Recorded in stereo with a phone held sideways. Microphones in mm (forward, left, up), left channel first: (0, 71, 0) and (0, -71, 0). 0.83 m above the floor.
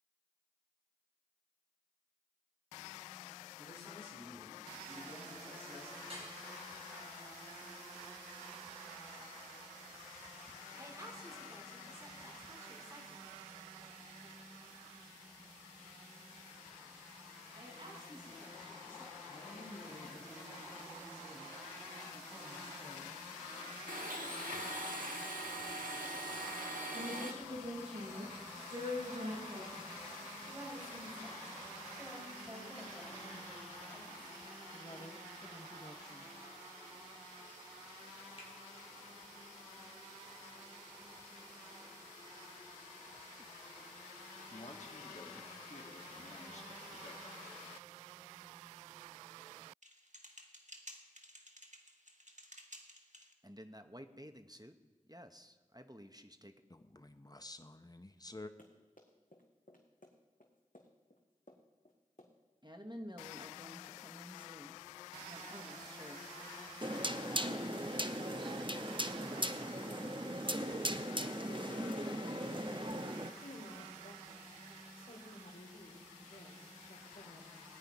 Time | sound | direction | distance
3.6 | a man speaking | 15° right (ahead or behind) | 6 m
6.0 | dripping | 40° right (ahead or behind) | 5 m
10.8 | a woman speaking | 20° right (ahead or behind) | 2.5 m
17.5 | a woman speaking | 35° right (ahead or behind) | 7 m
19.3 | a woman speaking | 5° right (ahead or behind) | 5 m
23.9 | a blender | 80° right | 1.2 m
26.9 | a woman speaking | 50° right (ahead or behind) | 7 m
30.5 | a woman speaking | 10° right (ahead or behind) | 5.5 m
34.7 | a woman speaking | 30° left (ahead or behind) | 1.0 m
38.4 | a finger snap | 40° left (ahead or behind) | 3 m
44.5 | a man speaking | 55° left (ahead or behind) | 1.8 m
49.8 | typing on a keyboard | 60° right (ahead or behind) | 1.2 m
53.4 | a man speaking | 30° right (ahead or behind) | 0.7 m
56.7 | a man speaking | 25° left (ahead or behind) | 0.5 m
58.6 | running footsteps | 70° left (ahead or behind) | 3 m
62.6 | a woman speaking | 35° right (ahead or behind) | 1.1 m
66.8 | knocking | 35° right (ahead or behind) | 0.5 m
73.4 | a woman speaking | 80° left | 3 m